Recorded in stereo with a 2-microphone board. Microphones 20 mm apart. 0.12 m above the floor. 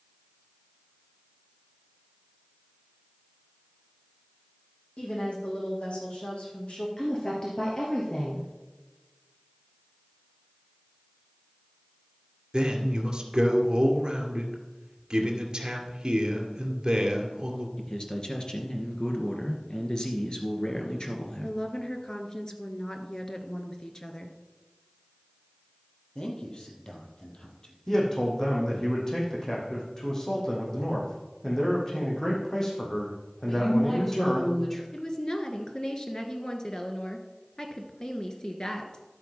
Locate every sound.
5.0 s a woman speaking: 70° left (ahead or behind), 5 m
7.0 s a woman speaking: 30° left (ahead or behind), 2.5 m
12.5 s a man speaking: 45° right (ahead or behind), 2.5 m
17.8 s a man speaking: 45° left (ahead or behind), 2 m
21.4 s a woman speaking: 30° left (ahead or behind), 1.4 m
26.1 s a man speaking: 40° left (ahead or behind), 3 m
27.9 s a man speaking: 20° left (ahead or behind), 4.5 m
33.5 s a woman speaking: 30° left (ahead or behind), 3 m
34.9 s a woman speaking: 35° left (ahead or behind), 1.6 m